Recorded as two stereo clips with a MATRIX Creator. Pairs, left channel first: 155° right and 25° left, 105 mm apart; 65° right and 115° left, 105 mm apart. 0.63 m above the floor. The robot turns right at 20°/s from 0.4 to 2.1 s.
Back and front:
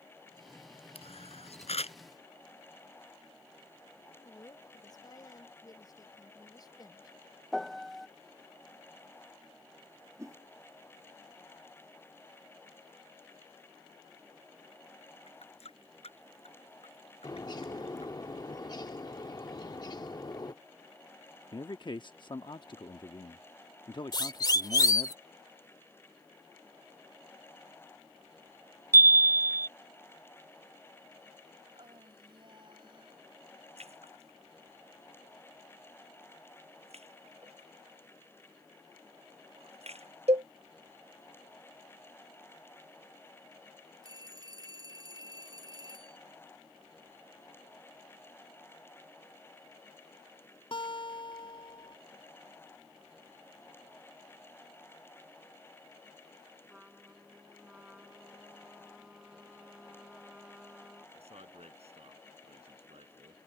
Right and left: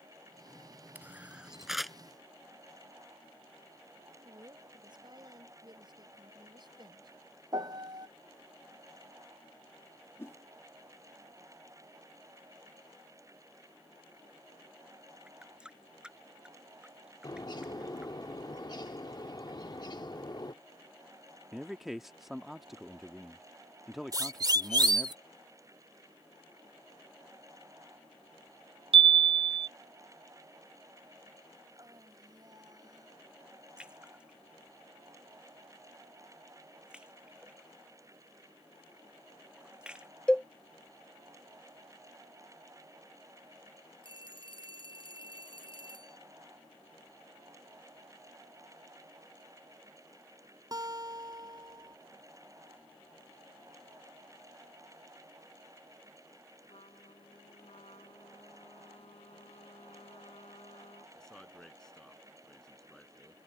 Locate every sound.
0.9 s a camera shutter: 175° right; by 2.0 s 155° right
4.2 s a woman speaking: 155° left
7.5 s a piano: 110° left
10.2 s a whoosh: 20° right
15.3 s a running tap: 165° right
17.2 s a bird: 110° right
21.5 s a man speaking: 160° right
24.1 s a siren: 160° left; by 25.1 s 150° left
28.9 s a chime: 85° left
31.7 s a woman speaking: 60° left
33.8 s a splash: 30° left
40.3 s a cowbell: 15° left
44.0 s a phone ringing: 30° right
50.7 s a guitar: 165° left
56.7 s a trumpet: 60° right
61.1 s a man speaking: 15° left